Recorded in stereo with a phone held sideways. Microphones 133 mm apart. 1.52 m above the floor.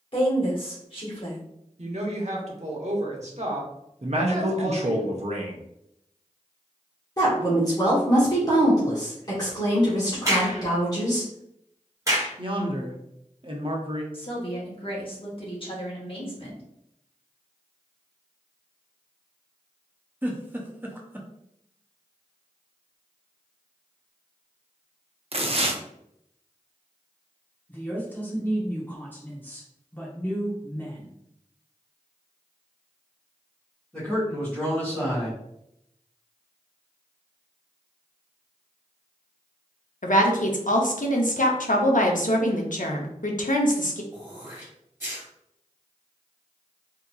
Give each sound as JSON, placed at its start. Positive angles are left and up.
{"t": 0.1, "sound": "a woman speaking", "side_deg": 45, "distance_m": 1.7}
{"t": 1.8, "sound": "a woman speaking", "side_deg": -60, "distance_m": 0.9}
{"t": 4.0, "sound": "a man speaking", "side_deg": -55, "distance_m": 0.6}
{"t": 7.2, "sound": "a woman speaking", "side_deg": 30, "distance_m": 1.1}
{"t": 10.2, "sound": "a crack", "side_deg": -25, "distance_m": 1.5}
{"t": 12.4, "sound": "a man speaking", "side_deg": -40, "distance_m": 0.6}
{"t": 14.1, "sound": "a woman speaking", "side_deg": 45, "distance_m": 1.1}
{"t": 20.2, "sound": "a giggle", "side_deg": -15, "distance_m": 0.6}
{"t": 25.3, "sound": "tearing paper", "side_deg": -50, "distance_m": 0.5}
{"t": 27.7, "sound": "a woman speaking", "side_deg": 15, "distance_m": 1.1}
{"t": 33.9, "sound": "a man speaking", "side_deg": 5, "distance_m": 1.7}
{"t": 40.0, "sound": "a woman speaking", "side_deg": 80, "distance_m": 0.7}
{"t": 44.1, "sound": "throat clearing", "side_deg": -20, "distance_m": 1.9}